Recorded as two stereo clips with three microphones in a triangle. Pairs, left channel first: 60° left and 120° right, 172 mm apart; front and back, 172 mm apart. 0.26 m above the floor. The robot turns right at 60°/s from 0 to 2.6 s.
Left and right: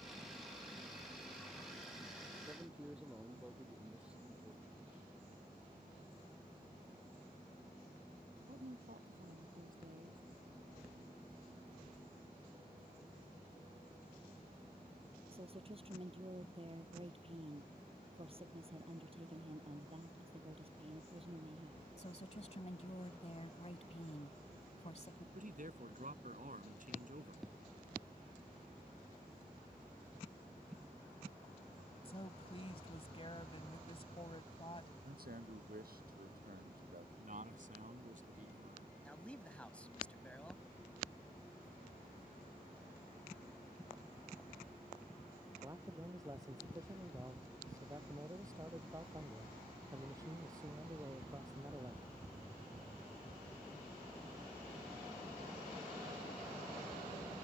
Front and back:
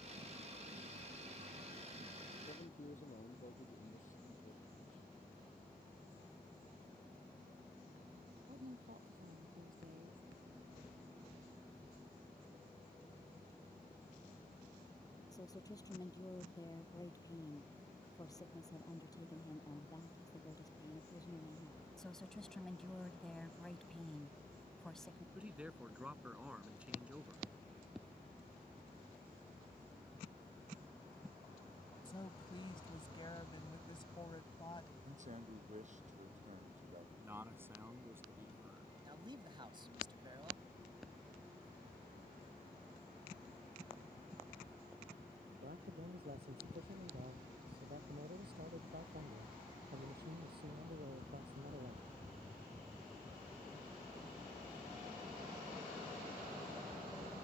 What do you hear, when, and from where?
2.5 s a man speaking: 45° right; by 5.0 s 35° right
8.5 s a woman speaking: 150° right
15.3 s a woman speaking: 70° right
22.0 s a woman speaking: 85° left
25.4 s a man speaking: 100° right
32.0 s a woman speaking: 40° left
35.0 s a man speaking: 140° right
37.2 s a man speaking: 110° right
39.0 s a man speaking: 140° left
45.6 s a man speaking: 170° left